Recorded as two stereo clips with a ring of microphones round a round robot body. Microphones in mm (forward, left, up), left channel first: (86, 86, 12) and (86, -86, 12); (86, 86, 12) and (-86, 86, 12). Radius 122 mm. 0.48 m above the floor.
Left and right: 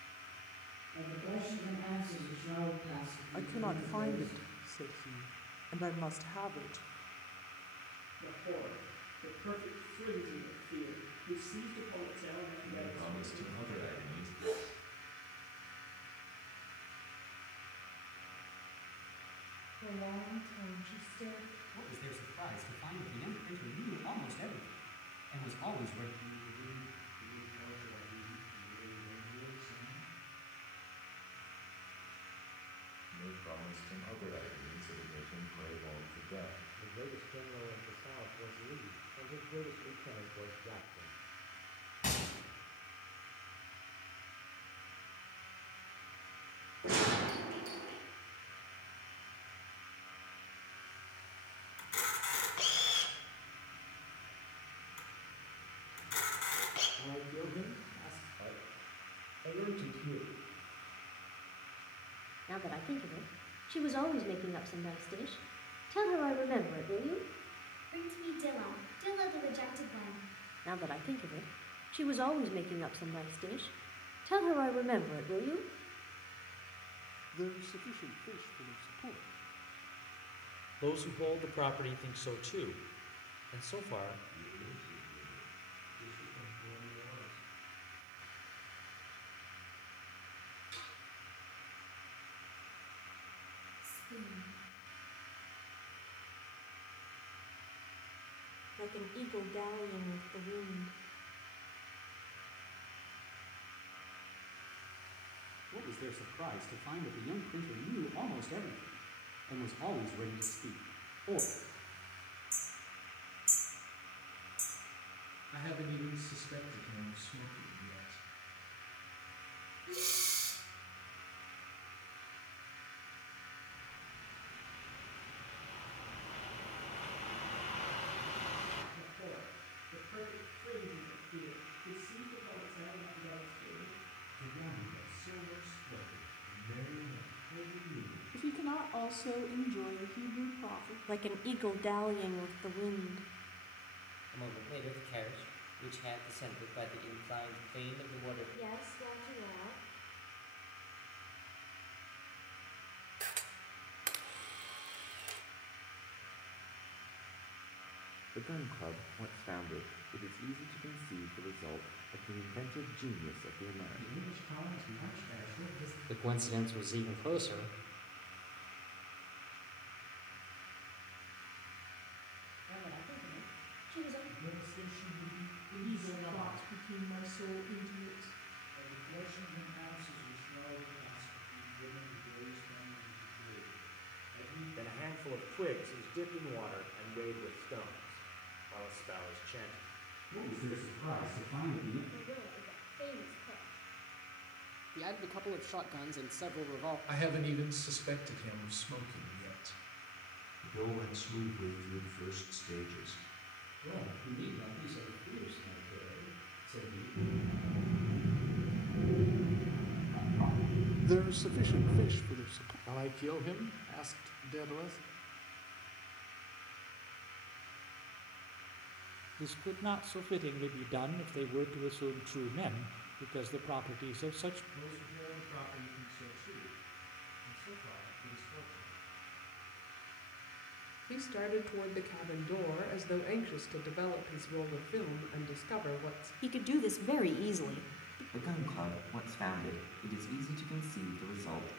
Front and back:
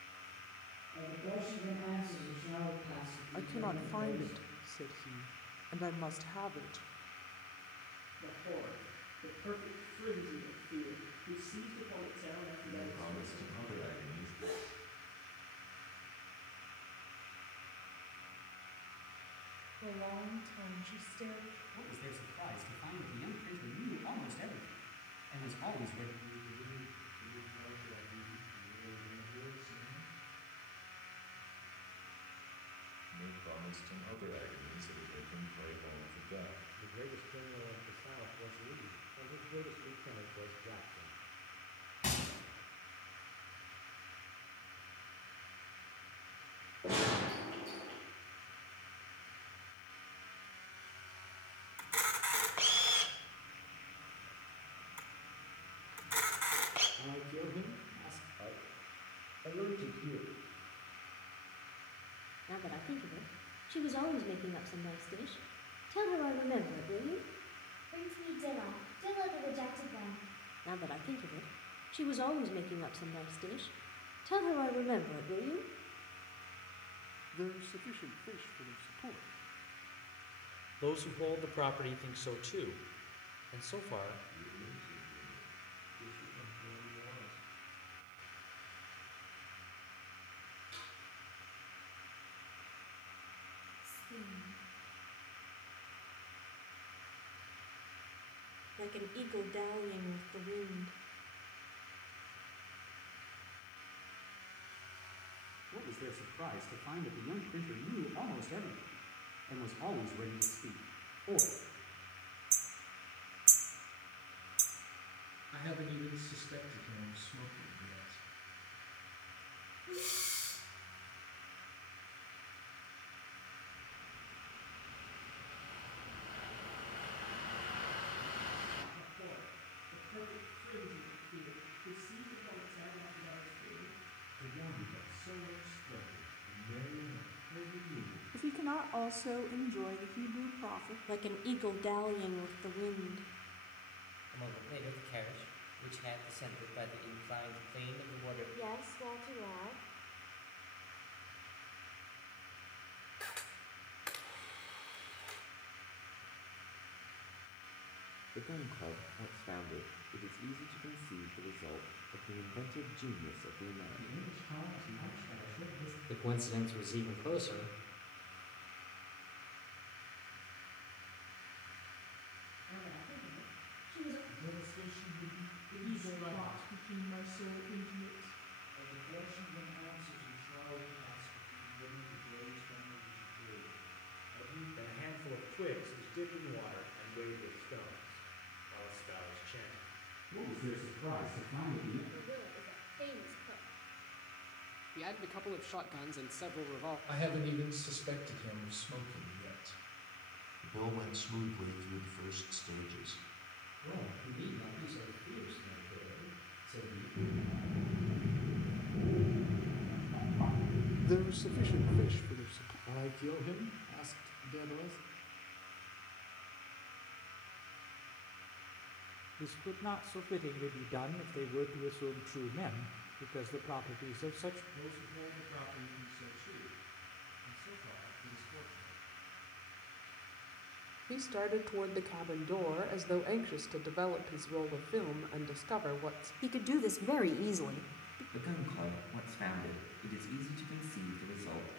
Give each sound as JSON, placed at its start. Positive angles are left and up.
{"t": 0.9, "sound": "a man speaking", "azimuth_deg": -90, "distance_m": 7.0}
{"t": 3.3, "sound": "a woman speaking", "azimuth_deg": 40, "distance_m": 0.9}
{"t": 8.2, "sound": "a man speaking", "azimuth_deg": -120, "distance_m": 9.5}
{"t": 12.7, "sound": "a man speaking", "azimuth_deg": -80, "distance_m": 4.5}
{"t": 14.4, "sound": "a sneeze", "azimuth_deg": -100, "distance_m": 6.5}
{"t": 19.8, "sound": "a woman speaking", "azimuth_deg": 150, "distance_m": 2.5}
{"t": 21.7, "sound": "a man speaking", "azimuth_deg": 40, "distance_m": 3.5}
{"t": 26.2, "sound": "a man speaking", "azimuth_deg": -120, "distance_m": 8.5}
{"t": 33.1, "sound": "a man speaking", "azimuth_deg": 165, "distance_m": 2.5}
{"t": 36.8, "sound": "a man speaking", "azimuth_deg": -150, "distance_m": 1.4}
{"t": 42.0, "sound": "a gunshot", "azimuth_deg": 45, "distance_m": 3.0}
{"t": 46.8, "sound": "a gunshot", "azimuth_deg": -100, "distance_m": 5.0}
{"t": 51.8, "sound": "a camera shutter", "azimuth_deg": 100, "distance_m": 3.0}
{"t": 57.0, "sound": "a man speaking", "azimuth_deg": 160, "distance_m": 1.7}
{"t": 58.4, "sound": "a man speaking", "azimuth_deg": -105, "distance_m": 2.5}
{"t": 62.5, "sound": "a woman speaking", "azimuth_deg": 10, "distance_m": 1.3}
{"t": 67.9, "sound": "a woman speaking", "azimuth_deg": -105, "distance_m": 3.0}
{"t": 70.7, "sound": "a woman speaking", "azimuth_deg": -20, "distance_m": 1.1}
{"t": 77.3, "sound": "a man speaking", "azimuth_deg": 65, "distance_m": 0.9}
{"t": 80.8, "sound": "a man speaking", "azimuth_deg": 45, "distance_m": 1.5}
{"t": 84.3, "sound": "a man speaking", "azimuth_deg": -115, "distance_m": 8.0}
{"t": 90.7, "sound": "a snare drum", "azimuth_deg": -115, "distance_m": 7.0}
{"t": 93.8, "sound": "a woman speaking", "azimuth_deg": -90, "distance_m": 6.0}
{"t": 98.8, "sound": "a woman speaking", "azimuth_deg": 155, "distance_m": 1.3}
{"t": 105.7, "sound": "a man speaking", "azimuth_deg": -130, "distance_m": 1.3}
{"t": 110.4, "sound": "hammering", "azimuth_deg": -170, "distance_m": 1.3}
{"t": 115.5, "sound": "a man speaking", "azimuth_deg": -140, "distance_m": 6.5}
{"t": 119.9, "sound": "breathing", "azimuth_deg": -65, "distance_m": 4.0}
{"t": 123.7, "sound": "a bird", "azimuth_deg": 40, "distance_m": 3.5}
{"t": 128.9, "sound": "a man speaking", "azimuth_deg": -125, "distance_m": 6.0}
{"t": 134.4, "sound": "a man speaking", "azimuth_deg": -115, "distance_m": 8.0}
{"t": 138.3, "sound": "a woman speaking", "azimuth_deg": 120, "distance_m": 1.2}
{"t": 141.1, "sound": "a woman speaking", "azimuth_deg": 20, "distance_m": 1.0}
{"t": 144.3, "sound": "a man speaking", "azimuth_deg": 40, "distance_m": 3.0}
{"t": 148.6, "sound": "a woman speaking", "azimuth_deg": 70, "distance_m": 1.4}
{"t": 153.2, "sound": "a camera shutter", "azimuth_deg": -85, "distance_m": 1.0}
{"t": 158.3, "sound": "a man speaking", "azimuth_deg": 15, "distance_m": 1.1}
{"t": 163.9, "sound": "a man speaking", "azimuth_deg": -80, "distance_m": 4.0}
{"t": 166.1, "sound": "a man speaking", "azimuth_deg": -45, "distance_m": 1.5}
{"t": 172.7, "sound": "a woman speaking", "azimuth_deg": -45, "distance_m": 2.5}
{"t": 174.3, "sound": "a man speaking", "azimuth_deg": -145, "distance_m": 5.5}
{"t": 175.8, "sound": "a woman speaking", "azimuth_deg": -65, "distance_m": 4.0}
{"t": 178.7, "sound": "a man speaking", "azimuth_deg": -95, "distance_m": 8.5}
{"t": 184.8, "sound": "a man speaking", "azimuth_deg": -15, "distance_m": 1.7}
{"t": 190.3, "sound": "a man speaking", "azimuth_deg": -125, "distance_m": 4.5}
{"t": 192.1, "sound": "a woman speaking", "azimuth_deg": 160, "distance_m": 1.7}
{"t": 194.9, "sound": "a man speaking", "azimuth_deg": -90, "distance_m": 0.7}
{"t": 197.1, "sound": "a man speaking", "azimuth_deg": -115, "distance_m": 1.8}
{"t": 200.6, "sound": "a man speaking", "azimuth_deg": 120, "distance_m": 3.5}
{"t": 203.8, "sound": "a man speaking", "azimuth_deg": -130, "distance_m": 7.5}
{"t": 207.2, "sound": "breathing", "azimuth_deg": -100, "distance_m": 7.5}
{"t": 211.0, "sound": "a man speaking", "azimuth_deg": -50, "distance_m": 0.8}
{"t": 212.9, "sound": "a man speaking", "azimuth_deg": -5, "distance_m": 1.3}
{"t": 219.4, "sound": "a man speaking", "azimuth_deg": -65, "distance_m": 0.8}
{"t": 224.7, "sound": "a man speaking", "azimuth_deg": -125, "distance_m": 4.0}
{"t": 231.1, "sound": "a woman speaking", "azimuth_deg": 115, "distance_m": 1.1}
{"t": 236.4, "sound": "a woman speaking", "azimuth_deg": 65, "distance_m": 1.0}
{"t": 238.3, "sound": "a man speaking", "azimuth_deg": 20, "distance_m": 4.0}